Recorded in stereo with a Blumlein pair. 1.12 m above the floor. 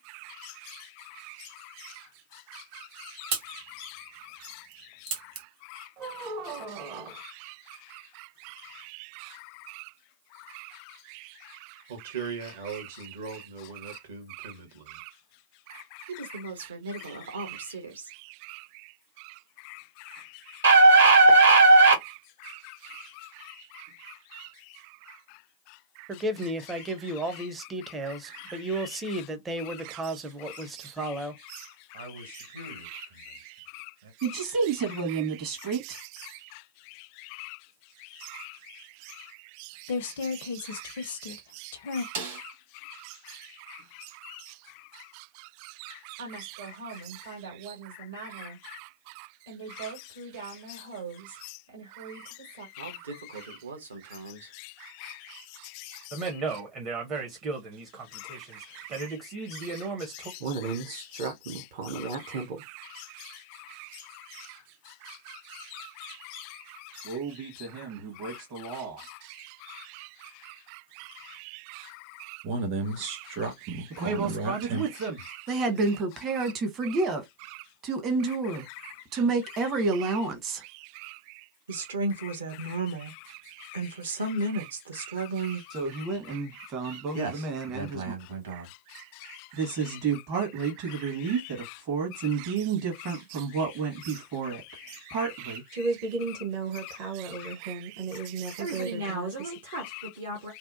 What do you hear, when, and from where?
3.3 s a crack: 45° right, 0.9 m
6.0 s a squeak: 40° right, 0.6 m
11.9 s a man speaking: 60° right, 0.9 m
16.1 s a woman speaking: 70° right, 0.9 m
20.6 s a scream: 65° right, 1.3 m
26.1 s a man speaking: 20° right, 0.5 m
31.9 s a man speaking: 65° right, 1.4 m
34.2 s a woman speaking: 40° right, 1.0 m
39.9 s a woman speaking: 55° left, 0.5 m
42.1 s a snare drum: 55° right, 1.5 m
46.2 s a woman speaking: 65° right, 1.3 m
52.8 s a man speaking: 70° right, 0.9 m
56.1 s a man speaking: 35° right, 0.7 m
60.4 s a man speaking: 50° right, 0.6 m
67.0 s a man speaking: 40° right, 1.0 m
72.4 s a man speaking: 45° right, 1.4 m
73.9 s a man speaking: 45° right, 1.1 m
75.5 s a woman speaking: 30° right, 0.8 m
81.7 s a woman speaking: 65° right, 0.8 m
85.7 s a man speaking: 30° right, 0.9 m
87.1 s a man speaking: 60° right, 1.5 m
89.5 s a woman speaking: 45° right, 1.0 m
95.7 s a woman speaking: 45° right, 0.7 m
98.6 s a woman speaking: 60° right, 0.7 m